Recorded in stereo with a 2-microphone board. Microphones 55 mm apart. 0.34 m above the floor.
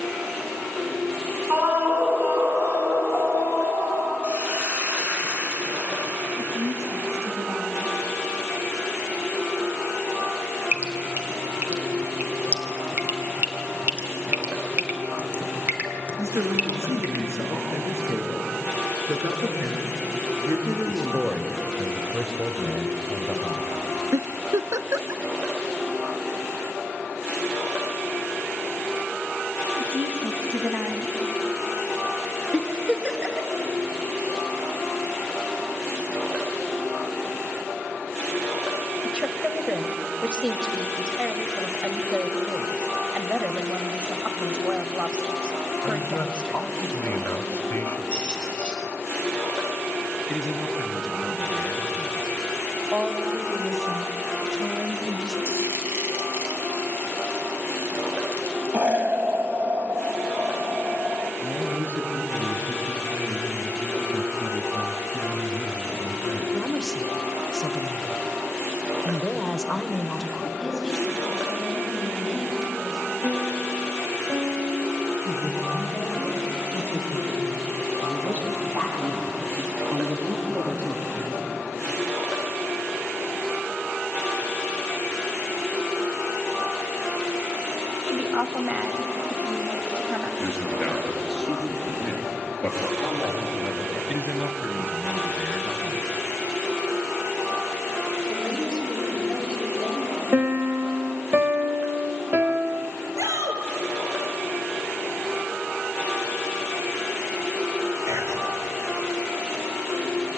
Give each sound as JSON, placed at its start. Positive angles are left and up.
{"t": 1.5, "sound": "a scream", "side_deg": -35, "distance_m": 3.0}
{"t": 4.2, "sound": "a hiss", "side_deg": -35, "distance_m": 2.5}
{"t": 6.4, "sound": "a woman speaking", "side_deg": -70, "distance_m": 2.5}
{"t": 10.7, "sound": "dripping", "side_deg": -35, "distance_m": 1.7}
{"t": 16.2, "sound": "a man speaking", "side_deg": -55, "distance_m": 5.5}
{"t": 20.9, "sound": "a man speaking", "side_deg": -15, "distance_m": 1.7}
{"t": 24.1, "sound": "a giggle", "side_deg": -85, "distance_m": 0.7}
{"t": 29.8, "sound": "a woman speaking", "side_deg": -45, "distance_m": 2.5}
{"t": 32.5, "sound": "a giggle", "side_deg": -15, "distance_m": 3.0}
{"t": 39.0, "sound": "a woman speaking", "side_deg": -20, "distance_m": 1.3}
{"t": 45.8, "sound": "a man speaking", "side_deg": 50, "distance_m": 1.5}
{"t": 48.1, "sound": "a squeak", "side_deg": 20, "distance_m": 6.5}
{"t": 50.3, "sound": "a man speaking", "side_deg": -10, "distance_m": 2.5}
{"t": 52.9, "sound": "a woman speaking", "side_deg": -10, "distance_m": 1.5}
{"t": 55.5, "sound": "frying", "side_deg": -45, "distance_m": 3.5}
{"t": 58.7, "sound": "an explosion", "side_deg": -35, "distance_m": 1.2}
{"t": 61.4, "sound": "a man speaking", "side_deg": 25, "distance_m": 5.5}
{"t": 66.5, "sound": "a woman speaking", "side_deg": 15, "distance_m": 0.9}
{"t": 70.6, "sound": "a woman speaking", "side_deg": -10, "distance_m": 8.5}
{"t": 73.2, "sound": "a piano", "side_deg": -35, "distance_m": 1.2}
{"t": 75.2, "sound": "a woman speaking", "side_deg": -50, "distance_m": 8.5}
{"t": 78.0, "sound": "a woman speaking", "side_deg": -25, "distance_m": 8.5}
{"t": 88.1, "sound": "a woman speaking", "side_deg": -25, "distance_m": 2.0}
{"t": 90.4, "sound": "a man speaking", "side_deg": 5, "distance_m": 5.0}
{"t": 94.1, "sound": "a man speaking", "side_deg": -30, "distance_m": 2.0}
{"t": 98.3, "sound": "a woman speaking", "side_deg": -20, "distance_m": 7.0}
{"t": 100.3, "sound": "a piano", "side_deg": -40, "distance_m": 0.8}
{"t": 103.2, "sound": "a shout", "side_deg": -60, "distance_m": 5.0}
{"t": 108.1, "sound": "whispering", "side_deg": -70, "distance_m": 4.0}